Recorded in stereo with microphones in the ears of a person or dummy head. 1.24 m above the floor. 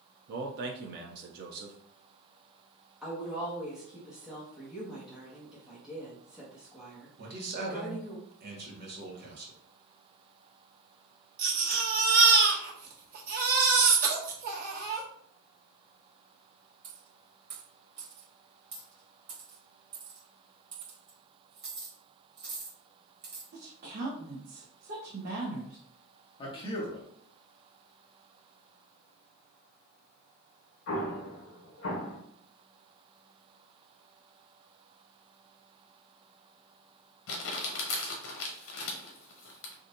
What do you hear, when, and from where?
0.3 s a man speaking: 55° right (ahead or behind), 0.5 m
3.0 s a woman speaking: centre (ahead or behind), 1.2 m
7.2 s a man speaking: 60° right (ahead or behind), 1.2 m
11.4 s a baby crying: 50° right (ahead or behind), 1.1 m
16.8 s a dropped coin: 50° right (ahead or behind), 1.5 m
23.5 s a woman speaking: 55° right (ahead or behind), 0.9 m
26.4 s a man speaking: 30° left (ahead or behind), 1.0 m
30.9 s an explosion: 65° left (ahead or behind), 1.0 m
37.3 s crumpling: 75° left (ahead or behind), 0.9 m